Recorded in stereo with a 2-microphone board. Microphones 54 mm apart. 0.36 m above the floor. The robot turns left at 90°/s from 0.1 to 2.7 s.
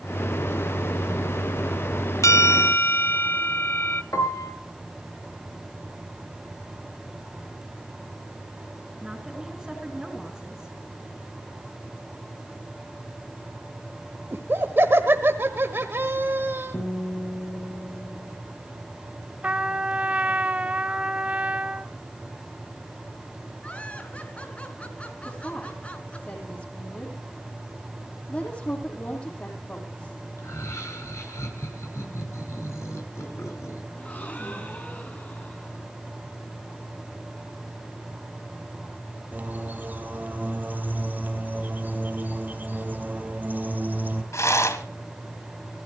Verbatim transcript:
Not that we have suffered no losses. Let us hope it won't affect folks.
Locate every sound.
2.2 s a bell: 85° left, 0.7 m; by 4.0 s 45° left, 0.7 m
4.1 s a piano: 80° left, 4 m
9.0 s a woman speaking: 5° right (ahead or behind), 4 m
14.3 s laughter: 45° right (ahead or behind), 1.4 m
16.7 s a guitar: 30° left (ahead or behind), 6.5 m
19.4 s a trumpet: 25° right (ahead or behind), 0.7 m
23.6 s laughter: 25° left (ahead or behind), 4 m
25.2 s a woman speaking: 30° left (ahead or behind), 9.5 m
30.4 s laughter: 60° left (ahead or behind), 6.5 m
33.9 s a gasp: 30° left (ahead or behind), 4.5 m
39.3 s a bird: 35° right (ahead or behind), 2.0 m
44.3 s a rattle: 65° left (ahead or behind), 2 m